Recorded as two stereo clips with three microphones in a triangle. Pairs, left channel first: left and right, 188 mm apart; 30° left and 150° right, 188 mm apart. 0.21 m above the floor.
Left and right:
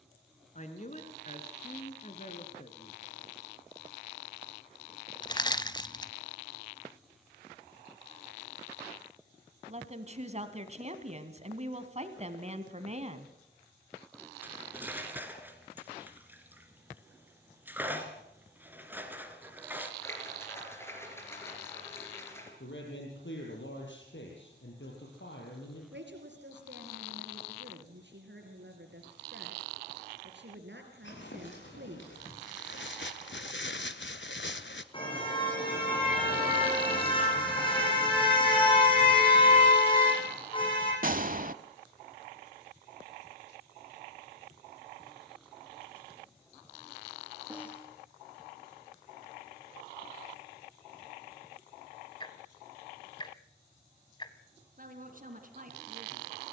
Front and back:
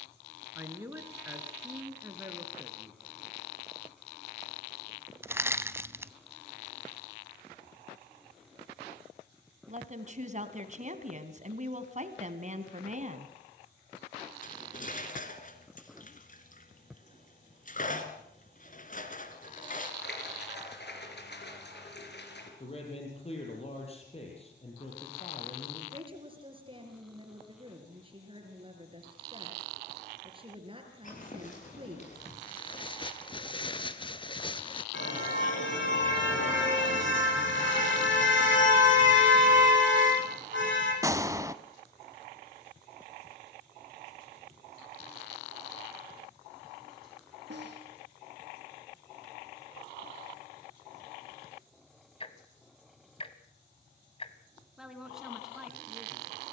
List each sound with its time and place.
0.6 s a man speaking: 135° left, 2.5 m
5.2 s crushing: 145° left, 0.6 m
9.7 s a woman speaking: 125° right, 1.7 m
14.4 s cutlery clinking: 10° right, 1.9 m
20.0 s a splash: 15° left, 4 m
22.6 s a man speaking: 85° left, 5 m
25.9 s a woman speaking: 90° right, 3.5 m
31.0 s footsteps: 75° left, 9 m; by 32.3 s 85° left, 9 m
32.4 s tearing paper: 90° left, 1.0 m
34.9 s a car horn: 25° left, 6 m
41.0 s a gunshot: 80° right, 0.6 m
47.5 s a snare drum: 175° right, 5.5 m
52.2 s ticking: 50° left, 1.1 m
54.8 s a woman speaking: 65° right, 2.5 m